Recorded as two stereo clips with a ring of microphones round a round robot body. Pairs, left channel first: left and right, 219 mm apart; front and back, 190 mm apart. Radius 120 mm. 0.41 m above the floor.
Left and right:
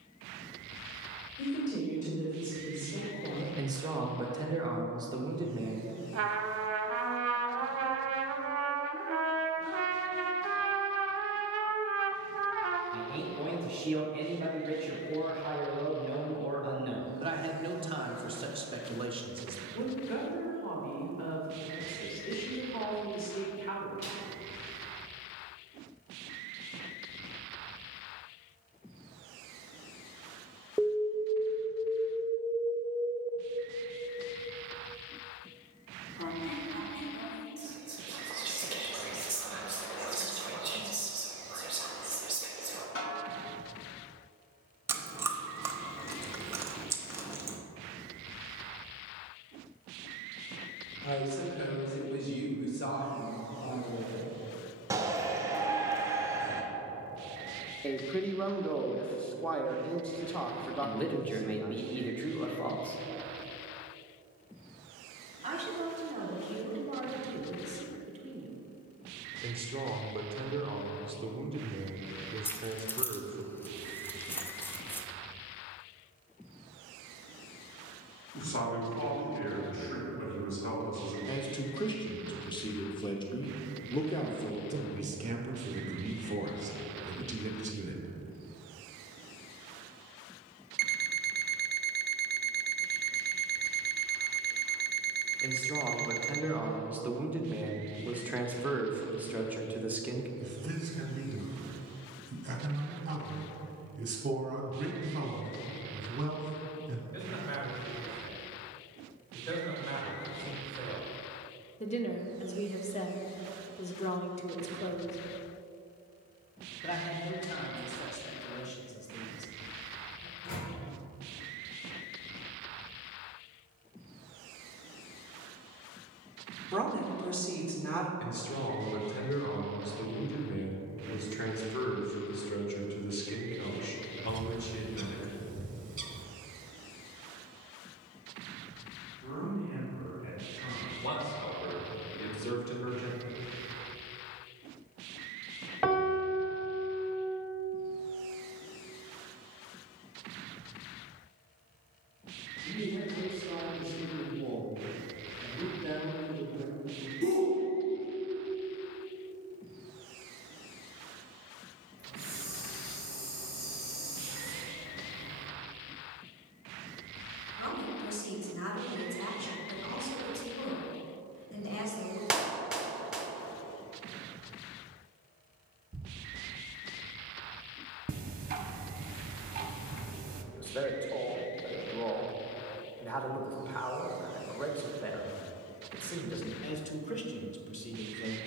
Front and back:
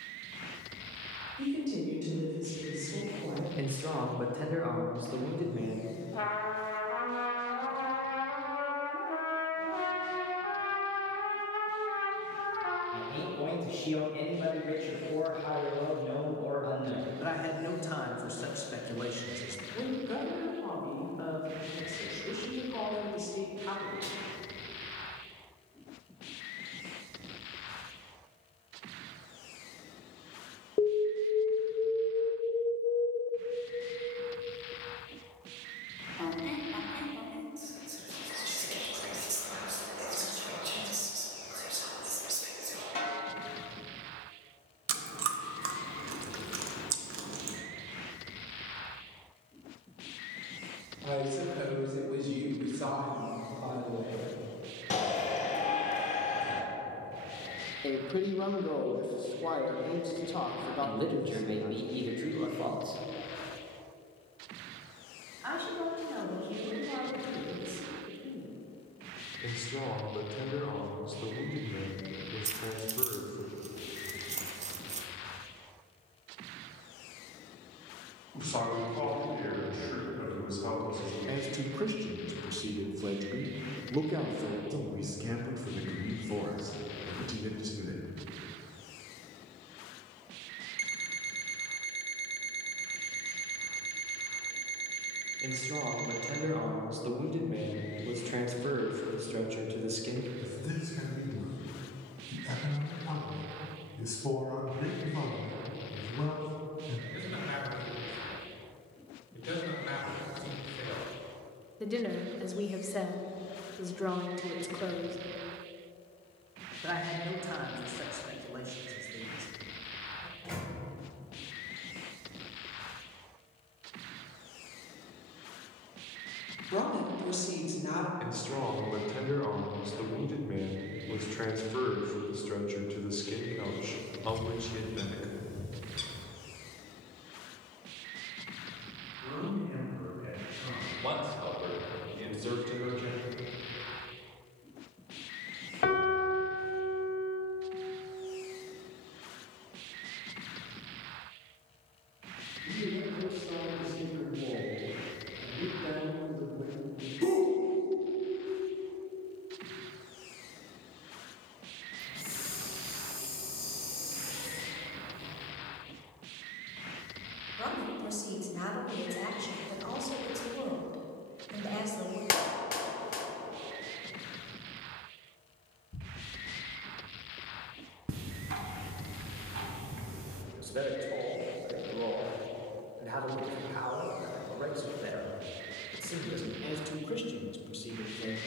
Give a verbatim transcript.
He continued to live his peaceful, quiet. In strong but tender arms, the wounded man I ain't going to shield anybody rich or poor, high or low, known or unknown. But I had no time for such speculations as that. With Governor Hobby of Texas issued a call from the state capital. I suppose it was you who saw him, by the way. A pretty rum go if the squire needs to talk forgotten literature may be either true or false. I should like to know what you and Margaret do to see between you. In strong but tender arms, the wounded man was transferred. We saw him call here, true, but he was helpless. As two Christians, proceeded Fledgeby, look out, Philip, and we scampered for the green forest. What do you get to see there? In strong but tender arms, the wounded man was transferred from the stretcher to the skin. If this can be done, the economic power is for our great development as well. It doesn't matter. It doesn't matter if you fail. The dinner, as we have said, is drawing to its close. But I had no time for such speculations as these. Roland proceeds not in strong but tender arms, the wounded man was transferred from the stretcher to the skinny couch on which he had been. Rome Emperor at time. Once, however, he observed to her gently. He had no sign of the secret wall, and looked down to the ground. Roman perceives not only its action, but also its world, and as the world. It was very tall, broad, and had a look of power, a red there. It seemed as two Christians proceeded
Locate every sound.
1.4 s a woman speaking: 140° left, 2 m
3.6 s a man speaking: 115° right, 1.2 m
6.1 s a trumpet: 70° right, 0.8 m
12.9 s a man speaking: 35° right, 1.2 m
17.2 s a man speaking: 60° right, 0.9 m
19.7 s a woman speaking: 70° left, 1.7 m
24.0 s a snare drum: 100° left, 2.5 m
30.8 s an alarm: 5° left, 0.5 m
36.2 s a squeak: 80° left, 1.0 m
37.6 s whispering: 175° right, 1.8 m
43.0 s a snare drum: 60° left, 2.5 m
44.9 s chewing: 170° right, 0.7 m
51.0 s a woman speaking: 120° left, 2 m
54.9 s a shout: 20° right, 1.1 m
57.8 s a man speaking: 15° left, 0.8 m
60.8 s a man speaking: 165° left, 0.9 m
65.4 s a woman speaking: 110° right, 1.5 m
69.4 s a man speaking: 45° right, 0.9 m
72.5 s keys jangling: 165° left, 0.5 m
78.3 s a man speaking: 65° left, 2.5 m
81.3 s a man speaking: 130° left, 0.8 m
84.7 s a man speaking: 120° right, 0.9 m
90.8 s an alarm clock: 125° right, 0.5 m
95.4 s a man speaking: 165° right, 1.0 m
100.4 s a man speaking: 70° right, 1.2 m
107.1 s a man speaking: 20° left, 2.5 m
111.8 s a woman speaking: 90° left, 0.8 m
116.8 s a man speaking: 115° left, 1.0 m
120.2 s a microwave: 85° left, 2.5 m
126.7 s a woman speaking: 10° left, 1.6 m
128.2 s a man speaking: 85° left, 1.4 m
134.3 s a bird: 40° right, 0.9 m
139.2 s a man speaking: 125° left, 2 m
141.0 s a man speaking: 125° left, 2.0 m
145.8 s a piano: 5° left, 1.4 m
152.6 s a man speaking: 140° right, 1.7 m
157.2 s a shout: 105° left, 2.0 m
162.0 s a hiss: 60° left, 2.5 m
167.6 s a woman speaking: 70° left, 1.9 m
172.3 s a clap: 5° right, 0.8 m
175.9 s a thud: 25° right, 1.3 m
178.1 s ticking: 145° right, 0.6 m
180.5 s a man speaking: 170° left, 1.2 m
186.6 s a man speaking: 45° left, 1.1 m